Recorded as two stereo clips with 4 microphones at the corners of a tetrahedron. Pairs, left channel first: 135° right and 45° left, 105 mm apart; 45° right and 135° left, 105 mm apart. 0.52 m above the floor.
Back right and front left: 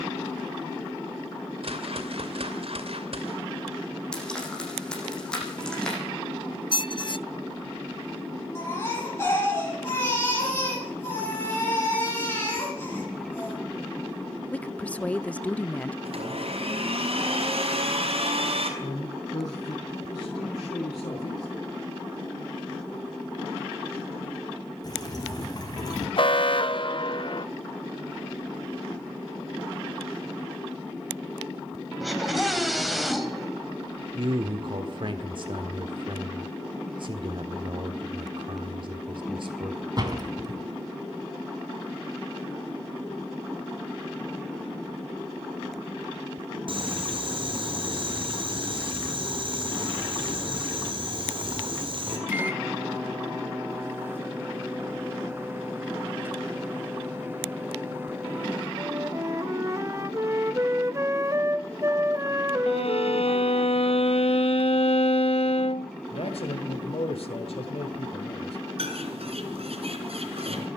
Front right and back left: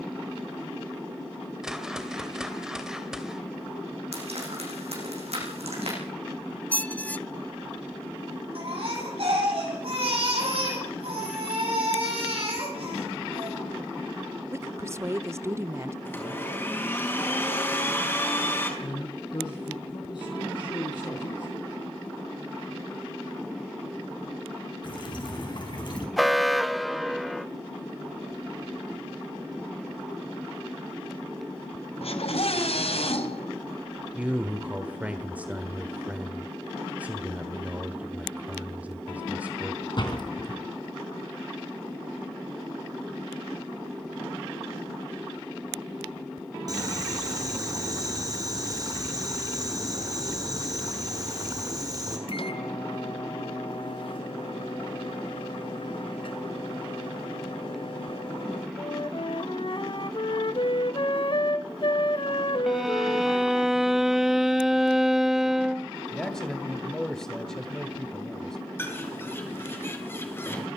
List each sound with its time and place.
1.6 s a whoosh: 50° left, 2.5 m
4.1 s frying: 145° left, 9.5 m
6.7 s a squeak: 115° right, 0.5 m
8.6 s a baby crying: 160° left, 8 m
14.5 s a woman speaking: 160° left, 0.7 m
16.1 s a blender: 20° left, 5 m
18.8 s a man speaking: 85° right, 4.5 m
24.8 s dripping: 85° right, 4.5 m
26.2 s an alarm: 135° right, 0.6 m
32.0 s a scream: 45° right, 3 m
34.1 s a man speaking: 60° left, 1.6 m
40.0 s a door slam: 5° right, 3.5 m
46.7 s boiling: 85° left, 6 m
52.3 s a microwave: 25° right, 1.3 m
58.8 s a flute: 15° right, 1.1 m
62.7 s a violin: 140° right, 0.6 m
66.1 s a man speaking: 130° right, 1.8 m
68.8 s a bird: 20° left, 3.5 m